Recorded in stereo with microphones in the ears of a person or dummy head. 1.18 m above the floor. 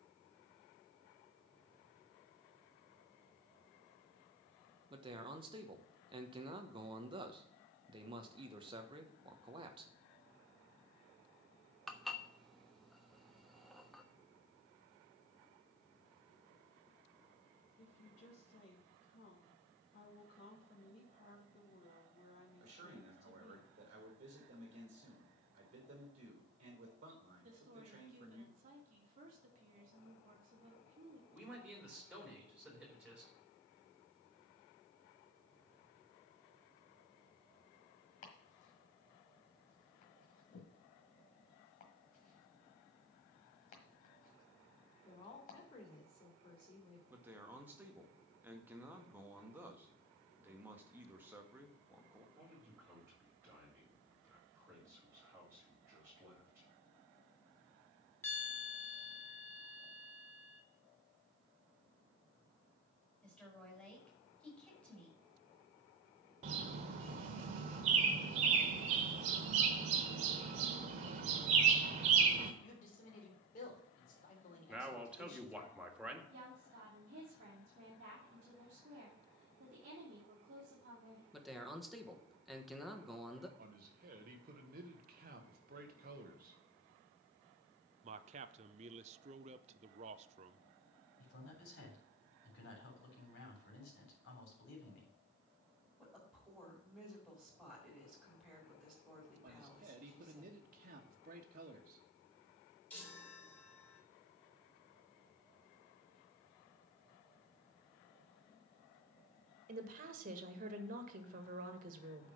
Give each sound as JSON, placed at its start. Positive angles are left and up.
{"t": 4.9, "sound": "a man speaking", "side_deg": -25, "distance_m": 1.1}
{"t": 11.9, "sound": "dishes clattering", "side_deg": 0, "distance_m": 1.0}
{"t": 17.8, "sound": "a woman speaking", "side_deg": 65, "distance_m": 2.5}
{"t": 22.6, "sound": "a man speaking", "side_deg": -45, "distance_m": 4.0}
{"t": 27.4, "sound": "a woman speaking", "side_deg": -45, "distance_m": 3.0}
{"t": 31.3, "sound": "a man speaking", "side_deg": -5, "distance_m": 5.0}
{"t": 38.2, "sound": "chopping", "side_deg": 45, "distance_m": 1.4}
{"t": 45.0, "sound": "a woman speaking", "side_deg": 25, "distance_m": 3.0}
{"t": 47.1, "sound": "a man speaking", "side_deg": -10, "distance_m": 1.7}
{"t": 52.4, "sound": "a man speaking", "side_deg": -10, "distance_m": 4.5}
{"t": 58.2, "sound": "a bell", "side_deg": 15, "distance_m": 2.0}
{"t": 63.2, "sound": "a woman speaking", "side_deg": 5, "distance_m": 4.5}
{"t": 66.4, "sound": "a bird", "side_deg": -45, "distance_m": 1.1}
{"t": 72.6, "sound": "a man speaking", "side_deg": 55, "distance_m": 3.0}
{"t": 74.7, "sound": "a man speaking", "side_deg": -5, "distance_m": 1.9}
{"t": 76.3, "sound": "a woman speaking", "side_deg": -50, "distance_m": 3.0}
{"t": 81.3, "sound": "a man speaking", "side_deg": 0, "distance_m": 1.3}
{"t": 83.6, "sound": "a man speaking", "side_deg": -45, "distance_m": 1.4}
{"t": 88.0, "sound": "a man speaking", "side_deg": -35, "distance_m": 0.5}
{"t": 91.2, "sound": "a man speaking", "side_deg": 85, "distance_m": 3.5}
{"t": 96.0, "sound": "a woman speaking", "side_deg": -5, "distance_m": 5.0}
{"t": 99.4, "sound": "a man speaking", "side_deg": -55, "distance_m": 1.2}
{"t": 102.9, "sound": "a chime", "side_deg": 10, "distance_m": 3.0}
{"t": 109.7, "sound": "a woman speaking", "side_deg": -50, "distance_m": 1.5}